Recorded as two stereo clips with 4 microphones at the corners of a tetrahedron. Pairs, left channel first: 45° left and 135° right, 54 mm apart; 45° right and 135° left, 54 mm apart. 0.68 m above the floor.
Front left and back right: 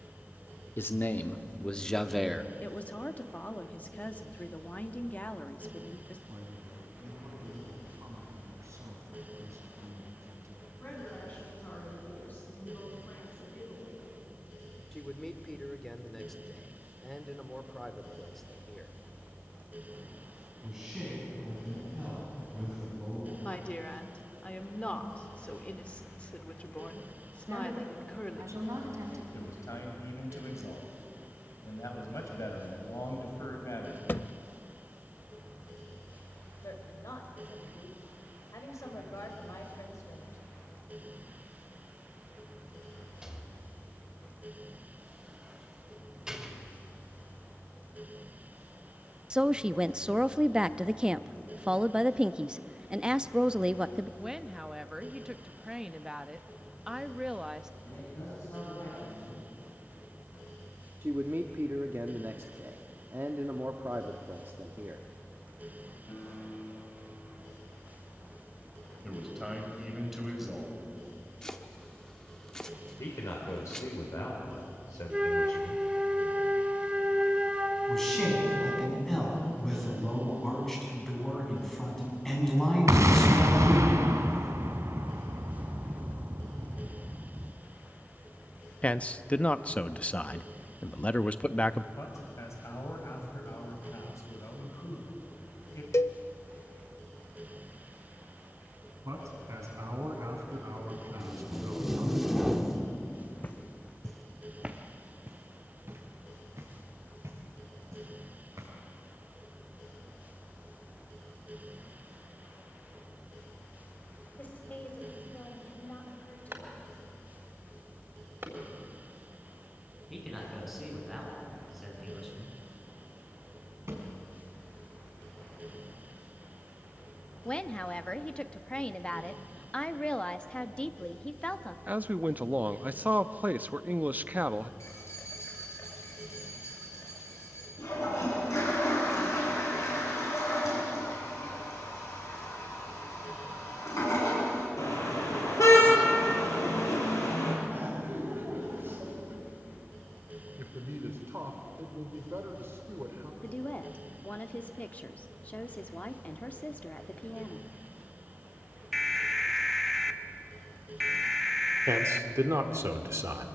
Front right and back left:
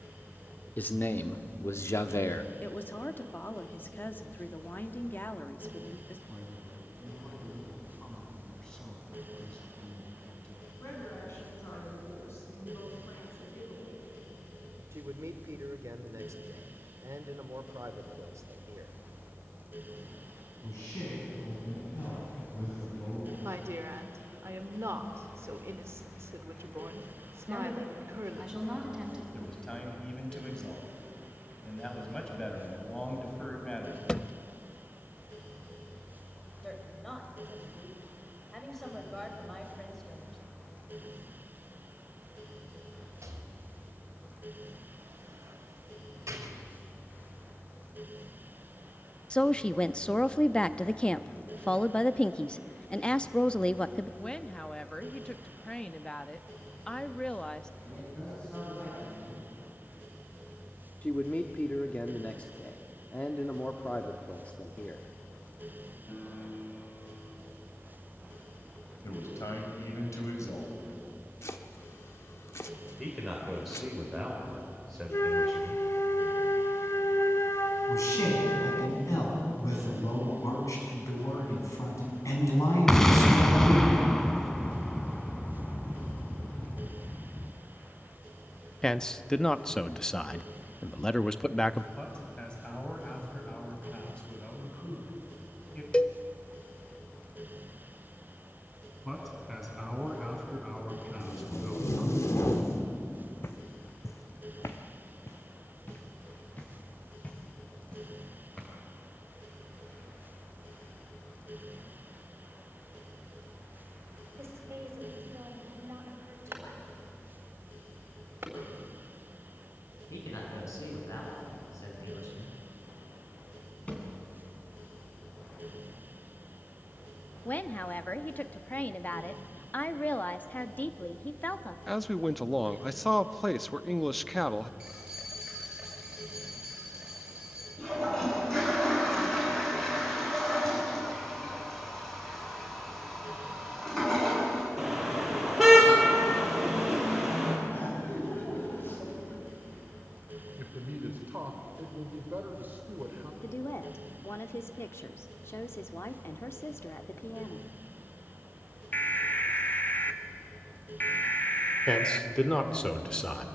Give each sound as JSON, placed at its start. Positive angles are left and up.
{"t": 0.8, "sound": "a man speaking", "azimuth_deg": 5, "distance_m": 1.4}
{"t": 2.6, "sound": "a woman speaking", "azimuth_deg": -10, "distance_m": 1.2}
{"t": 6.3, "sound": "a man speaking", "azimuth_deg": -120, "distance_m": 6.5}
{"t": 10.8, "sound": "a woman speaking", "azimuth_deg": -10, "distance_m": 7.0}
{"t": 14.9, "sound": "a man speaking", "azimuth_deg": 125, "distance_m": 1.8}
{"t": 20.6, "sound": "a man speaking", "azimuth_deg": -55, "distance_m": 6.5}
{"t": 23.4, "sound": "a woman speaking", "azimuth_deg": 110, "distance_m": 1.8}
{"t": 27.5, "sound": "a woman speaking", "azimuth_deg": -145, "distance_m": 5.5}
{"t": 29.3, "sound": "a man speaking", "azimuth_deg": 30, "distance_m": 3.5}
{"t": 34.1, "sound": "a thud", "azimuth_deg": 25, "distance_m": 0.5}
{"t": 36.6, "sound": "a woman speaking", "azimuth_deg": 40, "distance_m": 3.5}
{"t": 43.2, "sound": "a rattle", "azimuth_deg": 145, "distance_m": 2.5}
{"t": 49.3, "sound": "a woman speaking", "azimuth_deg": -85, "distance_m": 0.5}
{"t": 54.2, "sound": "a woman speaking", "azimuth_deg": -85, "distance_m": 0.7}
{"t": 57.8, "sound": "a man speaking", "azimuth_deg": 20, "distance_m": 8.0}
{"t": 61.0, "sound": "a man speaking", "azimuth_deg": -100, "distance_m": 0.9}
{"t": 66.1, "sound": "a piano", "azimuth_deg": 10, "distance_m": 4.0}
{"t": 69.0, "sound": "a man speaking", "azimuth_deg": -50, "distance_m": 4.5}
{"t": 71.4, "sound": "chopping", "azimuth_deg": -35, "distance_m": 1.3}
{"t": 73.0, "sound": "a man speaking", "azimuth_deg": 45, "distance_m": 3.0}
{"t": 75.1, "sound": "a flute", "azimuth_deg": -65, "distance_m": 0.7}
{"t": 77.9, "sound": "a man speaking", "azimuth_deg": -40, "distance_m": 7.5}
{"t": 82.9, "sound": "an explosion", "azimuth_deg": -125, "distance_m": 1.8}
{"t": 88.8, "sound": "a man speaking", "azimuth_deg": 15, "distance_m": 0.5}
{"t": 92.0, "sound": "a man speaking", "azimuth_deg": 25, "distance_m": 4.5}
{"t": 95.9, "sound": "a cowbell", "azimuth_deg": 25, "distance_m": 0.7}
{"t": 99.0, "sound": "a man speaking", "azimuth_deg": -135, "distance_m": 5.0}
{"t": 101.2, "sound": "tape being pulled", "azimuth_deg": -55, "distance_m": 1.8}
{"t": 103.4, "sound": "footsteps", "azimuth_deg": -5, "distance_m": 1.9}
{"t": 114.4, "sound": "a woman speaking", "azimuth_deg": 95, "distance_m": 4.0}
{"t": 116.5, "sound": "a clap", "azimuth_deg": 180, "distance_m": 3.5}
{"t": 120.1, "sound": "a man speaking", "azimuth_deg": -50, "distance_m": 7.0}
{"t": 123.9, "sound": "a thud", "azimuth_deg": -110, "distance_m": 3.5}
{"t": 127.5, "sound": "a woman speaking", "azimuth_deg": -15, "distance_m": 0.8}
{"t": 131.9, "sound": "a man speaking", "azimuth_deg": -130, "distance_m": 0.5}
{"t": 134.8, "sound": "keys jangling", "azimuth_deg": 60, "distance_m": 9.0}
{"t": 137.8, "sound": "a toilet flushing", "azimuth_deg": 35, "distance_m": 7.5}
{"t": 144.8, "sound": "a car horn", "azimuth_deg": 50, "distance_m": 7.0}
{"t": 147.6, "sound": "laughter", "azimuth_deg": -90, "distance_m": 4.5}
{"t": 150.6, "sound": "a man speaking", "azimuth_deg": -175, "distance_m": 2.0}
{"t": 153.4, "sound": "a woman speaking", "azimuth_deg": -15, "distance_m": 1.2}
{"t": 158.9, "sound": "an alarm", "azimuth_deg": -40, "distance_m": 0.9}
{"t": 161.9, "sound": "a man speaking", "azimuth_deg": -115, "distance_m": 1.7}